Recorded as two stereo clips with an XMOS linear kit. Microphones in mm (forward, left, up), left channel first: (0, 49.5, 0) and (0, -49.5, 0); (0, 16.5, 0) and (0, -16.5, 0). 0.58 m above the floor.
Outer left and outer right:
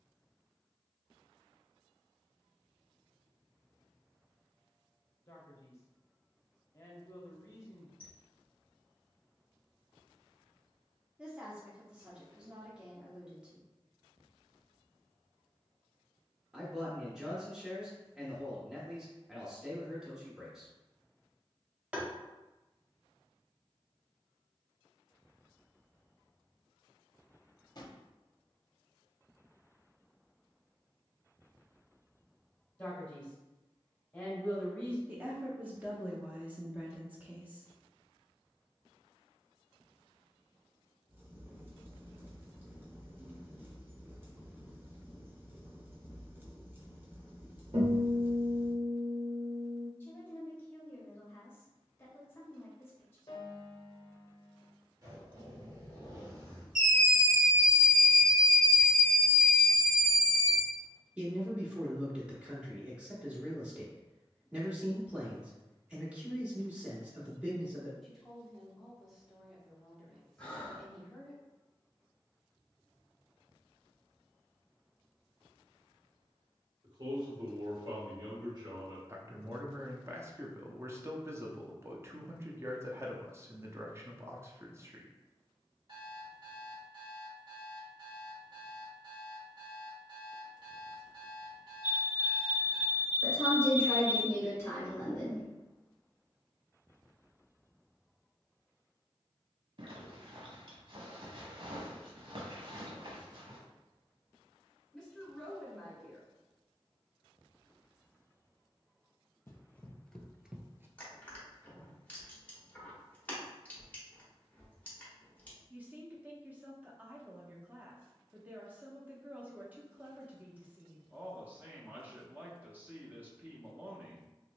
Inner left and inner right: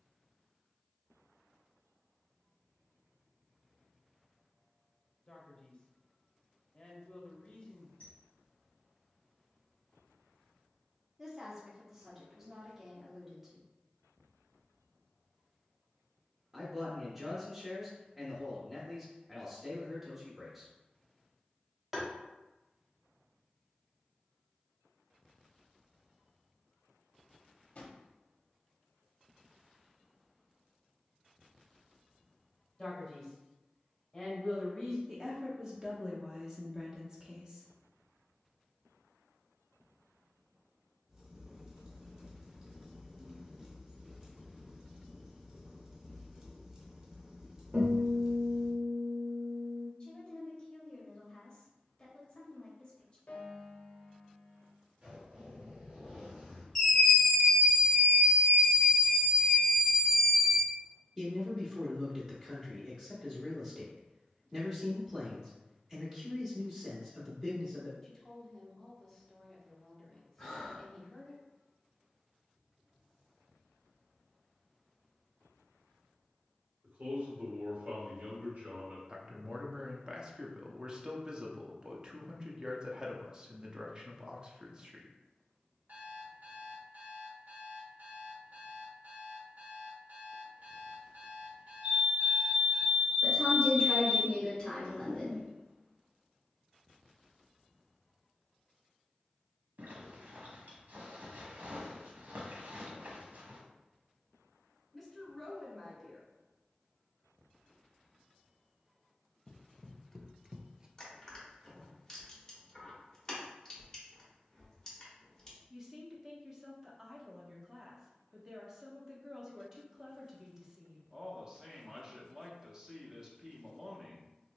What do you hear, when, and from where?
5.3 s a man speaking: 30° left (ahead or behind), 0.9 m
8.0 s a squeak: 50° left (ahead or behind), 0.7 m
11.2 s a woman speaking: 10° right (ahead or behind), 0.9 m
16.5 s a man speaking: 5° right (ahead or behind), 0.9 m
21.9 s tapping: 10° right (ahead or behind), 0.9 m
27.8 s a drawer: 45° left (ahead or behind), 0.6 m
32.8 s a man speaking: 10° left (ahead or behind), 1.8 m
35.1 s a woman speaking: 15° right (ahead or behind), 0.7 m
41.1 s a crack: 20° right (ahead or behind), 1.1 m
47.7 s a guitar: 85° right, 1.9 m
50.0 s a woman speaking: 25° left (ahead or behind), 0.9 m
53.3 s a piano: 45° left (ahead or behind), 0.7 m
55.0 s a zipper: 40° right (ahead or behind), 1.3 m
56.8 s a scream: 5° right (ahead or behind), 1.1 m
61.2 s a man speaking: 10° right (ahead or behind), 0.9 m
68.0 s a woman speaking: centre (ahead or behind), 1.0 m
70.4 s breathing: 10° left (ahead or behind), 1.3 m
76.8 s a man speaking: 50° right (ahead or behind), 1.8 m
79.1 s a man speaking: 25° right (ahead or behind), 0.6 m
85.9 s an alarm clock: 55° right (ahead or behind), 1.1 m
91.8 s a fire alarm: 20° right (ahead or behind), 2.0 m
93.2 s a woman speaking: 25° left (ahead or behind), 1.8 m
99.8 s a zipper: 60° right (ahead or behind), 1.1 m
104.9 s a woman speaking: 5° left (ahead or behind), 1.2 m
109.5 s running footsteps: 25° left (ahead or behind), 0.8 m; by 110.9 s 25° right (ahead or behind), 0.6 m
111.0 s crushing: 15° left (ahead or behind), 1.1 m
115.7 s a woman speaking: 15° right (ahead or behind), 0.8 m
121.1 s a man speaking: 20° right (ahead or behind), 0.7 m